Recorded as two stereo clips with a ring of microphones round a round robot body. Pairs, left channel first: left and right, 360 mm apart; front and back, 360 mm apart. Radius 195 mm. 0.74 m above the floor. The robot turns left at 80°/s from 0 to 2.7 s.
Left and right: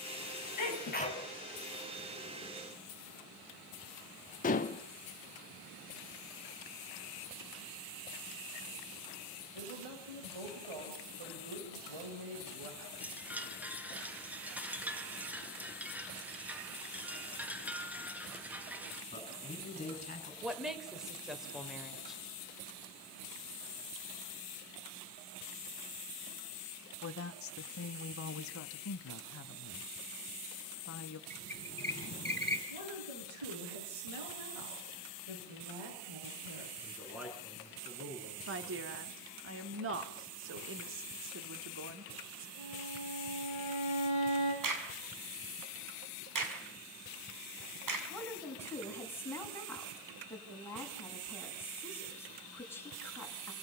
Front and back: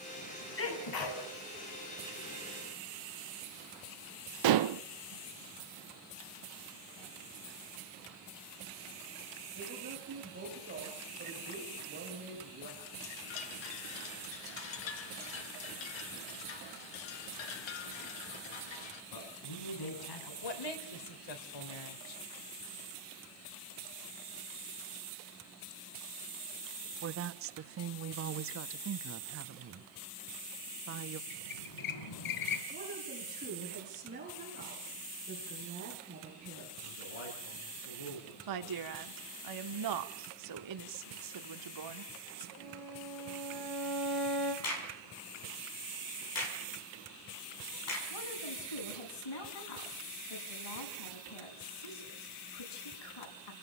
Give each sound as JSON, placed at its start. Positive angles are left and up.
{"t": 0.6, "sound": "a sneeze", "azimuth_deg": 55, "distance_m": 6.0}
{"t": 4.4, "sound": "dishes clattering", "azimuth_deg": 160, "distance_m": 0.9}
{"t": 9.6, "sound": "a man speaking", "azimuth_deg": -115, "distance_m": 5.0}
{"t": 13.0, "sound": "a chime", "azimuth_deg": -5, "distance_m": 2.5}
{"t": 19.1, "sound": "a man speaking", "azimuth_deg": 20, "distance_m": 8.5}
{"t": 20.4, "sound": "a woman speaking", "azimuth_deg": 0, "distance_m": 3.5}
{"t": 27.0, "sound": "a woman speaking", "azimuth_deg": 135, "distance_m": 1.0}
{"t": 31.3, "sound": "a squeak", "azimuth_deg": 30, "distance_m": 5.5}
{"t": 32.7, "sound": "a woman speaking", "azimuth_deg": -110, "distance_m": 9.0}
{"t": 36.8, "sound": "a man speaking", "azimuth_deg": -5, "distance_m": 9.5}
{"t": 38.5, "sound": "a woman speaking", "azimuth_deg": -145, "distance_m": 2.0}
{"t": 42.6, "sound": "a violin", "azimuth_deg": -70, "distance_m": 9.0}
{"t": 44.6, "sound": "a crack", "azimuth_deg": -55, "distance_m": 5.5}
{"t": 48.1, "sound": "a woman speaking", "azimuth_deg": 5, "distance_m": 7.5}